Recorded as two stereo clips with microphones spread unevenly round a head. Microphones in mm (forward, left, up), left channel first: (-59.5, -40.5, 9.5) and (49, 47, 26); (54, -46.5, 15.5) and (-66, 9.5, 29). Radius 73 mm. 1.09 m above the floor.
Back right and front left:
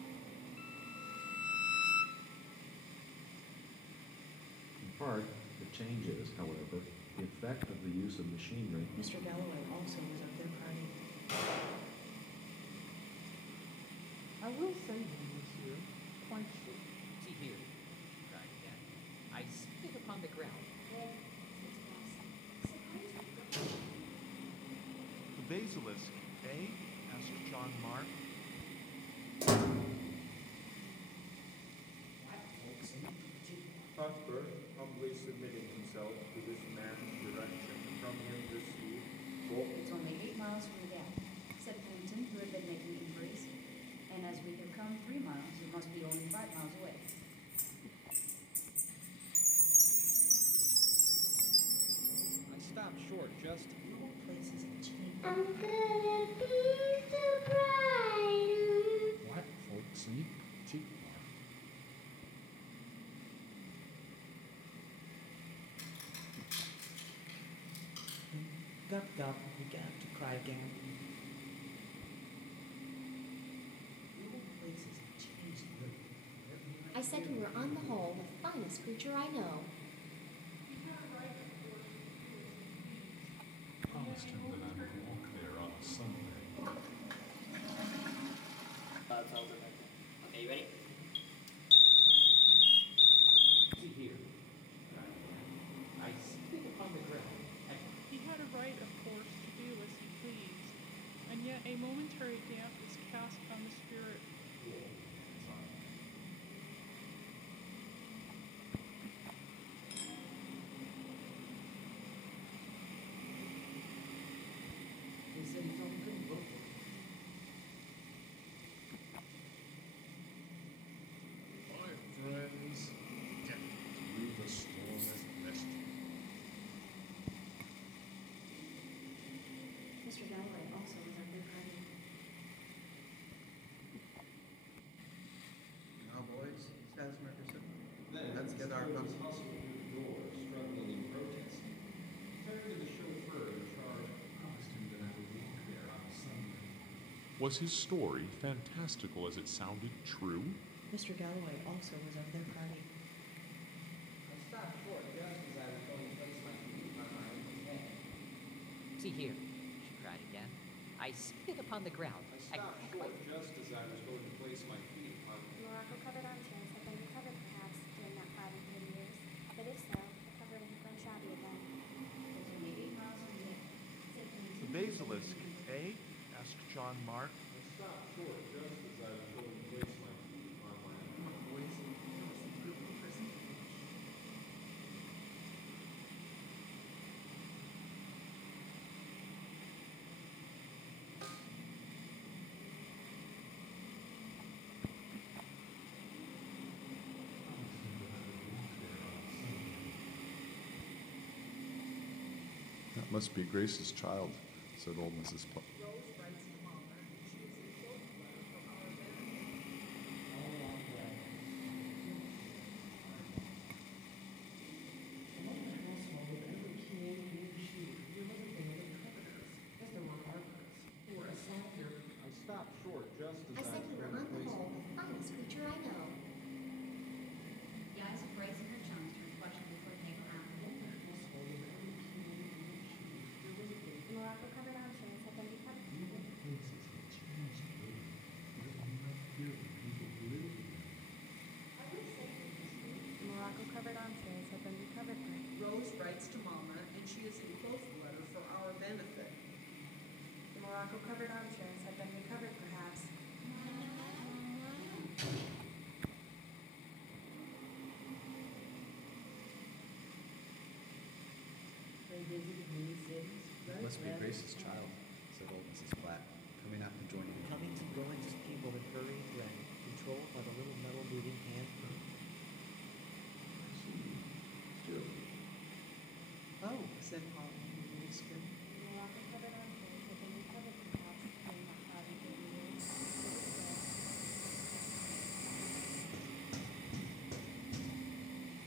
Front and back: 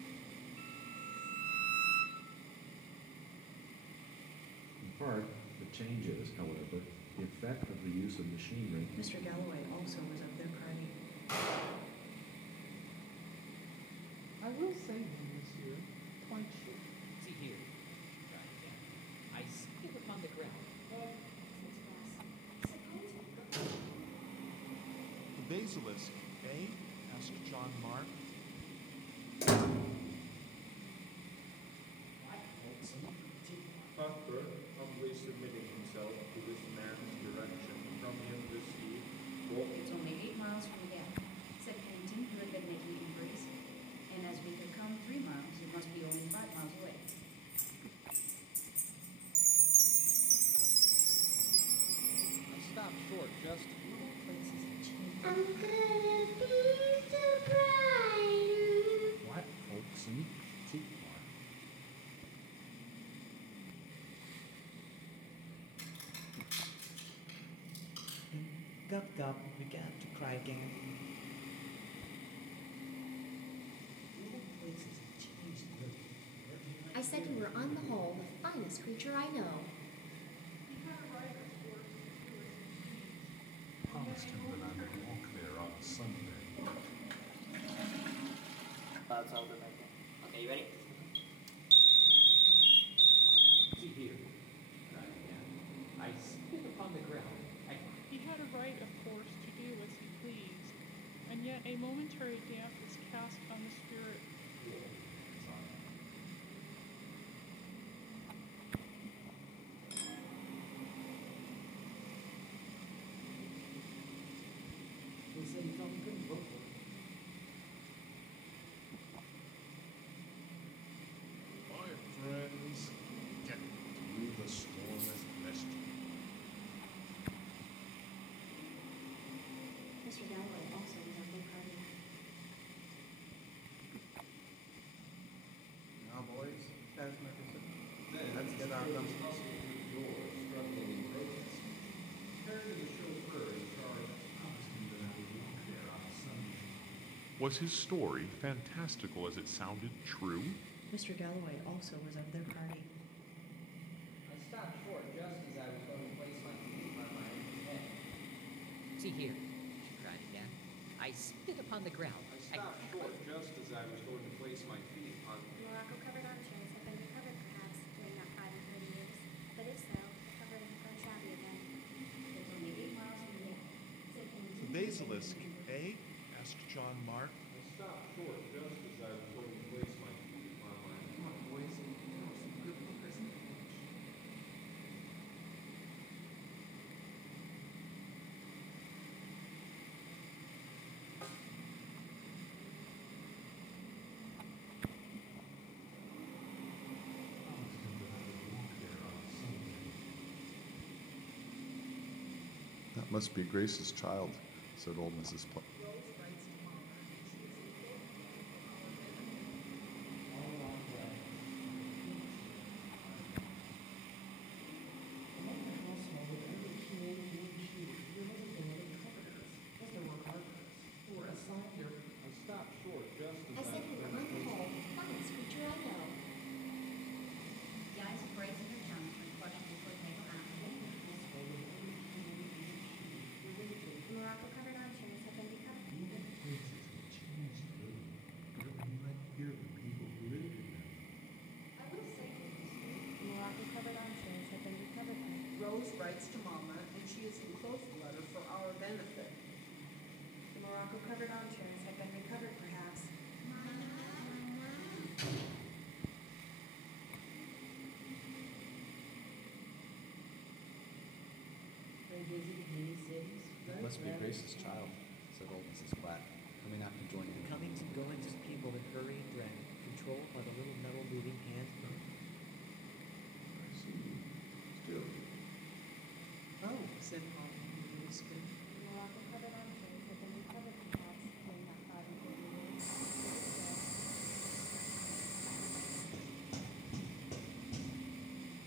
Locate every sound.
0.6 s a violin: 120° left, 1.7 m
4.8 s a man speaking: 125° left, 1.1 m
9.0 s a woman speaking: 15° right, 1.6 m
11.3 s a gunshot: 90° right, 3.5 m
14.4 s a woman speaking: 115° left, 0.8 m
17.2 s a man speaking: 55° right, 1.3 m
20.9 s a woman speaking: 20° right, 5 m
23.5 s an explosion: 80° left, 2 m
25.4 s a man speaking: 160° left, 0.7 m
29.4 s a door slam: 20° right, 2.5 m
32.2 s a man speaking: 10° left, 6 m
34.0 s a man speaking: 110° left, 2.5 m
39.7 s a woman speaking: 30° right, 1.6 m
46.1 s keys jangling: 40° right, 7.5 m
49.4 s a chime: 110° left, 1.0 m
52.5 s a man speaking: 15° left, 0.7 m
53.8 s a man speaking: 55° left, 2.5 m
55.2 s singing: 135° left, 0.5 m
59.2 s a man speaking: 80° left, 0.5 m
65.8 s a crack: 65° right, 9.5 m
68.3 s a man speaking: 10° right, 1.3 m
74.2 s a man speaking: 15° left, 3 m
76.9 s a woman speaking: 15° right, 1.3 m
80.7 s a woman speaking: 40° left, 8 m
83.9 s a man speaking: 90° right, 1.6 m
86.6 s a toilet flushing: 105° left, 1.1 m
89.1 s an alarm: 140° right, 1.1 m
93.8 s a man speaking: 65° left, 3 m
98.1 s a woman speaking: straight ahead, 0.5 m
104.4 s a man speaking: 30° right, 4.5 m
109.9 s a clink: 90° right, 3.5 m
115.3 s a man speaking: 50° left, 2.5 m
121.7 s a man speaking: 65° left, 1.6 m
124.8 s a dropped coin: 60° left, 5.5 m
130.0 s a woman speaking: 45° left, 3 m
136.0 s a man speaking: 50° left, 1.7 m
138.1 s a man speaking: 20° right, 7 m
144.3 s a man speaking: 20° right, 7.5 m
147.4 s a man speaking: 75° left, 0.5 m
150.9 s a woman speaking: 10° right, 1.1 m
154.2 s a man speaking: 65° right, 3.5 m
159.0 s a man speaking: 135° left, 0.7 m
162.2 s a man speaking: 70° left, 3.5 m
165.6 s a woman speaking: 155° left, 1.2 m
172.3 s a woman speaking: 30° left, 3.5 m
174.6 s a man speaking: 40° right, 0.6 m
177.4 s a man speaking: 70° right, 4 m
181.1 s a woman speaking: 45° left, 5.5 m
191.2 s a snare drum: 50° left, 1.1 m
197.4 s a man speaking: 80° right, 3 m
202.9 s a man speaking: 85° right, 0.6 m
205.7 s a woman speaking: 110° left, 3.5 m
210.3 s a man speaking: 85° right, 6.5 m
215.4 s a woman speaking: 5° left, 5.5 m
222.2 s a man speaking: 110° left, 1.5 m
223.6 s a woman speaking: 25° left, 2.5 m
227.9 s a woman speaking: 55° left, 5 m
230.5 s a woman speaking: 20° left, 2.5 m
234.1 s a woman speaking: 25° right, 1.5 m
235.9 s a man speaking: 50° left, 7.5 m
241.8 s a woman speaking: 20° right, 5 m
243.2 s a woman speaking: 35° right, 0.7 m
245.5 s a woman speaking: 50° left, 2.0 m
250.6 s a woman speaking: 35° right, 2 m
253.2 s a cupboard door: 20° right, 1.1 m
255.2 s an explosion: 5° left, 2 m
262.1 s a woman speaking: 120° left, 3.5 m
263.7 s a man speaking: 20° left, 1.0 m
267.3 s a man speaking: 5° right, 0.7 m
271.8 s a man speaking: 10° right, 4 m
276.6 s a woman speaking: 125° left, 1.7 m
278.8 s a woman speaking: straight ahead, 0.8 m
282.8 s boiling: 70° right, 5.5 m
286.1 s knocking: 20° left, 2.5 m